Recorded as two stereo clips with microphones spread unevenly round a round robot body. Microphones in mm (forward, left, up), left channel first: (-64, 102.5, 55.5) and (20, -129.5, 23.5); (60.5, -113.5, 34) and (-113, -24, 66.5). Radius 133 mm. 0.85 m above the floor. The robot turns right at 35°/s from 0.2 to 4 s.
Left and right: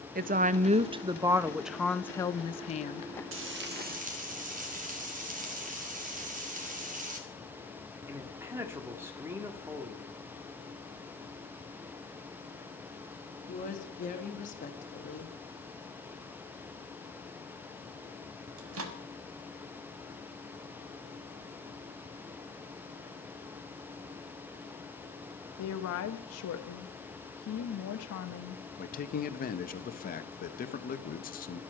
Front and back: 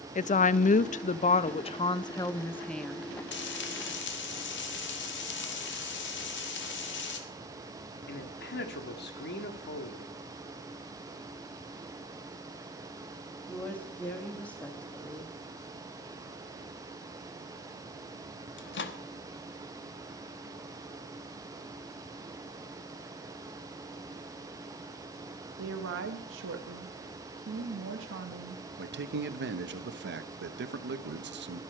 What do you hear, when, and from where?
0.1 s a woman speaking: 45° right, 0.5 m; by 3.1 s 60° left, 0.5 m
3.3 s frying: 40° right, 1.8 m; by 7.2 s 15° right, 1.8 m
8.1 s a man speaking: 10° left, 1.5 m
13.5 s a woman speaking: 50° left, 1.8 m
18.6 s a microwave: 40° right, 1.2 m
25.6 s a woman speaking: 135° left, 1.0 m
28.8 s a man speaking: 165° left, 1.1 m